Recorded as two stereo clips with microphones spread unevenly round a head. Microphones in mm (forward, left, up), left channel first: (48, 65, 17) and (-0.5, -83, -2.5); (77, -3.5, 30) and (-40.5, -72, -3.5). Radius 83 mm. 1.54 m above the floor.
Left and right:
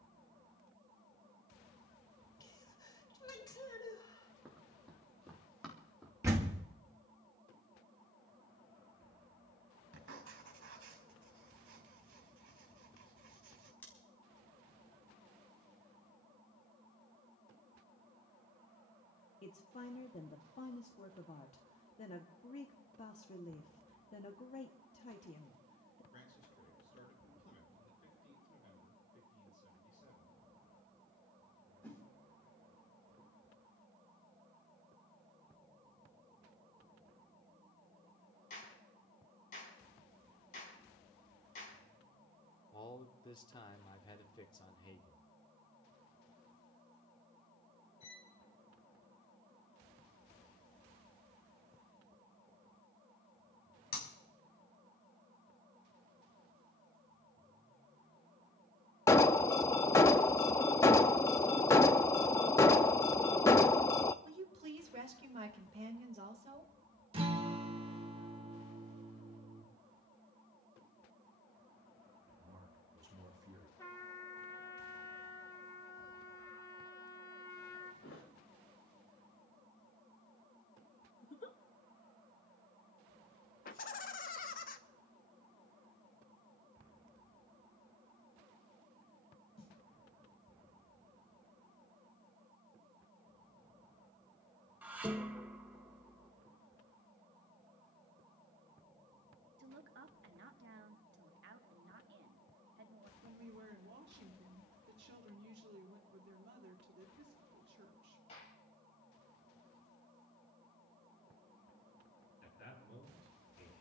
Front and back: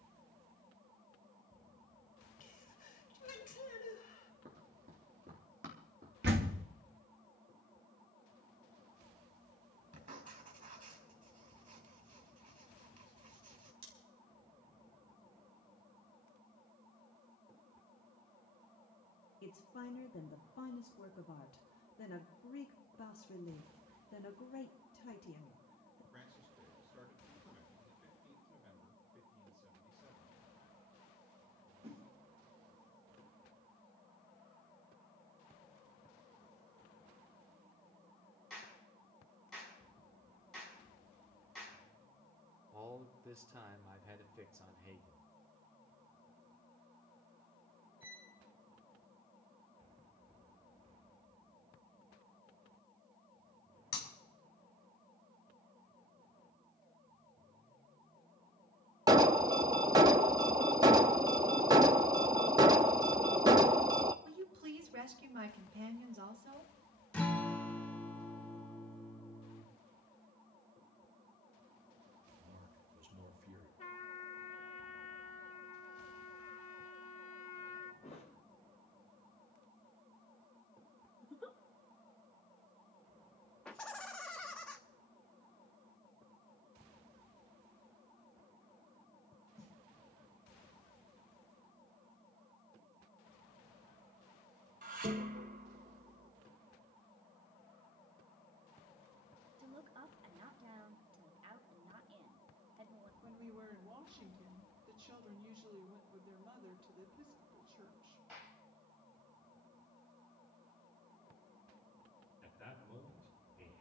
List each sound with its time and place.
2.4 s a sneeze: 5° left, 2.5 m
4.5 s running footsteps: 165° left, 2.5 m
6.2 s a door slam: 175° left, 1.6 m
9.9 s writing: 120° right, 4 m
13.8 s scissors: 150° left, 5 m
19.4 s a woman speaking: 25° left, 1.1 m
26.1 s a man speaking: 120° left, 6 m
31.8 s a whoosh: 150° left, 4 m
38.5 s a clap: 120° left, 6 m
42.7 s a man speaking: 140° left, 1.1 m
48.0 s a violin: 125° left, 3 m
53.9 s breaking glass: 45° left, 7 m
59.1 s an alarm: 150° left, 0.5 m
64.2 s a woman speaking: 165° right, 2 m
67.1 s a guitar: 50° right, 1.7 m
72.4 s a man speaking: 175° right, 4 m
73.8 s a trumpet: straight ahead, 3 m
78.0 s a thud: 80° left, 3.5 m
81.2 s a giggle: 115° left, 0.7 m
83.7 s laughter: 115° left, 1.1 m
89.6 s a snare drum: 130° left, 5.5 m
94.8 s dishes clattering: 165° left, 0.7 m
99.6 s a woman speaking: 95° right, 1.6 m
103.2 s a woman speaking: 90° right, 1.6 m
108.3 s a gunshot: 130° left, 6 m
112.4 s a man speaking: 110° left, 9 m